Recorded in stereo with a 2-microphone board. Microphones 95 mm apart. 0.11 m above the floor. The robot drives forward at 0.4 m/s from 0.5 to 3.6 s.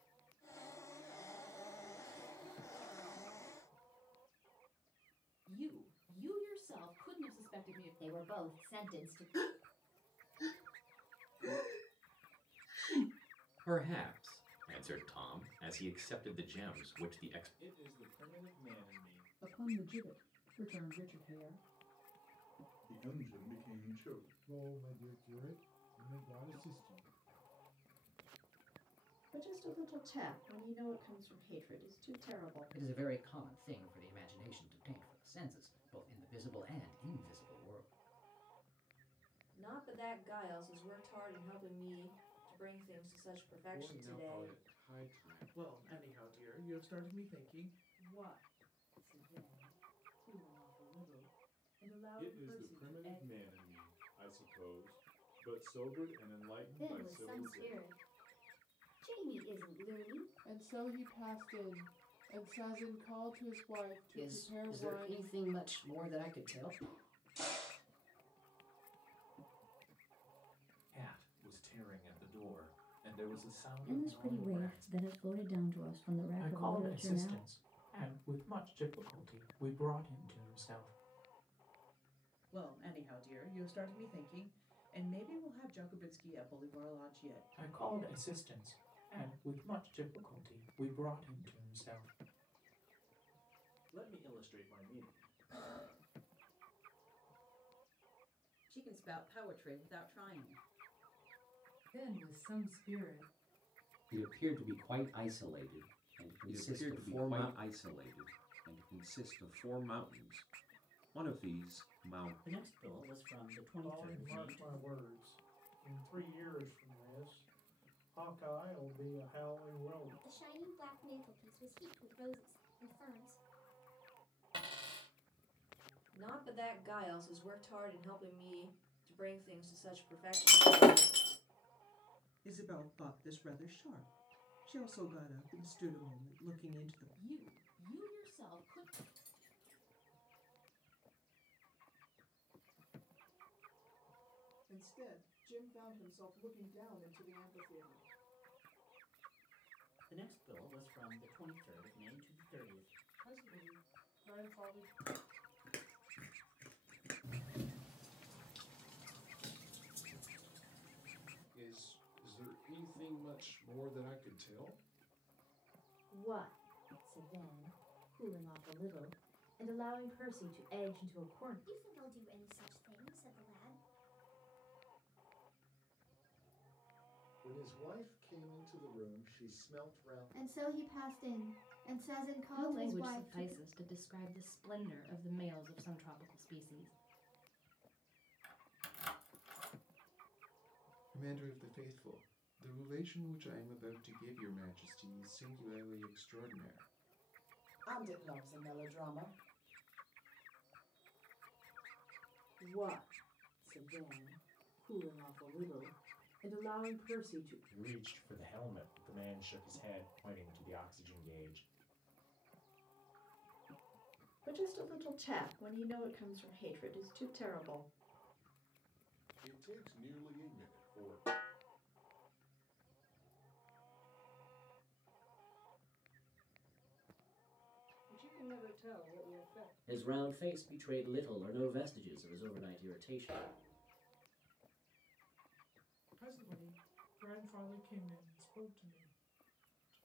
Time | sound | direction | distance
5.5 | a woman speaking | 15° right (ahead or behind) | 2 m
8.0 | a woman speaking | 15° left (ahead or behind) | 1.6 m
9.3 | a gasp | 35° left (ahead or behind) | 0.6 m
13.7 | a man speaking | 5° left (ahead or behind) | 1.1 m
17.6 | a man speaking | 35° left (ahead or behind) | 2.5 m
19.4 | a woman speaking | 50° left (ahead or behind) | 2.0 m
22.9 | a man speaking | 35° left (ahead or behind) | 1.5 m
24.5 | a man speaking | 40° right (ahead or behind) | 2.0 m
29.3 | a woman speaking | 35° right (ahead or behind) | 1.5 m
32.7 | a man speaking | 20° left (ahead or behind) | 1.3 m
39.5 | a woman speaking | 35° left (ahead or behind) | 2.0 m
43.7 | a man speaking | 25° right (ahead or behind) | 1.5 m
45.5 | a woman speaking | 15° right (ahead or behind) | 1.2 m
48.0 | a woman speaking | 15° left (ahead or behind) | 1.6 m
52.2 | a man speaking | 15° right (ahead or behind) | 1.7 m
56.8 | a woman speaking | 35° left (ahead or behind) | 2.5 m
60.5 | a woman speaking | 35° left (ahead or behind) | 2.5 m
64.1 | a man speaking | 10° left (ahead or behind) | 1.3 m
66.8 | a crack | centre (ahead or behind) | 3 m
70.9 | a man speaking | 30° left (ahead or behind) | 2.5 m
73.9 | a woman speaking | 15° right (ahead or behind) | 1.1 m
76.4 | a woman speaking | 10° left (ahead or behind) | 3 m
82.5 | a woman speaking | 5° left (ahead or behind) | 1.5 m
87.6 | a woman speaking | 30° left (ahead or behind) | 1.9 m
93.9 | a man speaking | 25° left (ahead or behind) | 2 m
95.5 | breathing | 30° left (ahead or behind) | 0.7 m
98.7 | a woman speaking | 15° left (ahead or behind) | 1.5 m
101.9 | a woman speaking | 20° right (ahead or behind) | 2 m
104.1 | a man speaking | 35° right (ahead or behind) | 1.4 m
106.5 | a man speaking | 10° left (ahead or behind) | 1.2 m
112.5 | a man speaking | 15° right (ahead or behind) | 1.1 m
113.8 | a man speaking | 30° left (ahead or behind) | 2.5 m
120.2 | a woman speaking | 40° left (ahead or behind) | 2.5 m
124.5 | a dropped coin | 55° right (ahead or behind) | 1.2 m
126.1 | a woman speaking | 45° left (ahead or behind) | 2 m
130.3 | breaking glass | 80° left | 0.7 m
132.4 | a woman speaking | 10° left (ahead or behind) | 1.2 m
137.2 | a woman speaking | 50° left (ahead or behind) | 1.9 m
138.9 | cutlery clinking | 50° left (ahead or behind) | 2 m
144.7 | a woman speaking | 25° left (ahead or behind) | 2.5 m
150.1 | a man speaking | 20° left (ahead or behind) | 1.7 m
153.2 | a woman speaking | centre (ahead or behind) | 2.5 m
155.0 | chewing | 15° left (ahead or behind) | 0.6 m
157.2 | running footsteps | 30° right (ahead or behind) | 0.7 m
161.5 | a man speaking | 15° right (ahead or behind) | 1.7 m
166.1 | a woman speaking | centre (ahead or behind) | 2 m
171.7 | a woman speaking | 30° left (ahead or behind) | 1.9 m
177.4 | a man speaking | 30° left (ahead or behind) | 2.5 m
180.3 | a woman speaking | 30° right (ahead or behind) | 1.9 m
182.5 | a woman speaking | 10° left (ahead or behind) | 1.1 m
188.4 | keys jangling | centre (ahead or behind) | 0.8 m
191.1 | a man speaking | 10° right (ahead or behind) | 1.1 m
197.9 | a woman speaking | 5° left (ahead or behind) | 2.5 m
202.6 | a woman speaking | 20° left (ahead or behind) | 2.5 m
207.7 | a man speaking | 40° left (ahead or behind) | 1.8 m
214.5 | a woman speaking | 20° left (ahead or behind) | 1.2 m
219.4 | a man speaking | 30° left (ahead or behind) | 2.5 m
221.3 | a snare drum | 20° left (ahead or behind) | 3 m
228.1 | a woman speaking | 35° left (ahead or behind) | 1.7 m
229.9 | a man speaking | 25° right (ahead or behind) | 1.2 m
233.3 | knocking | 10° right (ahead or behind) | 1.0 m
236.2 | a woman speaking | 5° right (ahead or behind) | 1.5 m